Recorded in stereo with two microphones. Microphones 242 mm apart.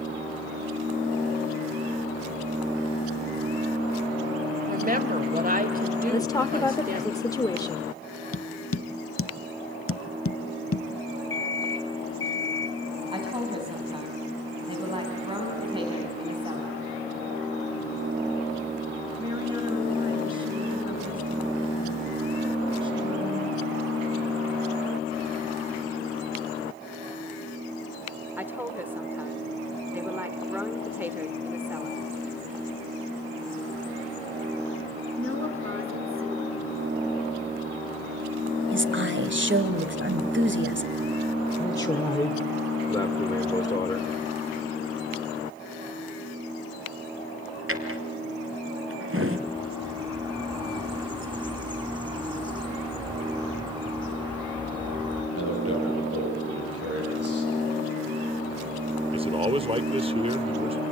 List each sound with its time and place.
4.7 s a woman speaking: 35° right (ahead or behind), 2.0 m
6.1 s a woman speaking: 15° left (ahead or behind), 1.2 m
8.3 s tapping: 65° left (ahead or behind), 0.6 m
11.3 s an alarm clock: 65° left (ahead or behind), 1.1 m
13.1 s a woman speaking: 20° right (ahead or behind), 4 m
19.2 s a woman speaking: 20° right (ahead or behind), 6.5 m
28.4 s a woman speaking: 10° right (ahead or behind), 1.0 m
35.2 s a woman speaking: 60° right (ahead or behind), 4.5 m
38.7 s a woman speaking: 50° right (ahead or behind), 1.7 m
41.6 s a man speaking: 15° left (ahead or behind), 1.3 m
47.7 s a drawer: 60° right (ahead or behind), 2 m
49.5 s a bird: 20° right (ahead or behind), 4.5 m
55.3 s a man speaking: 75° right (ahead or behind), 9.5 m
59.1 s a man speaking: 25° right (ahead or behind), 0.9 m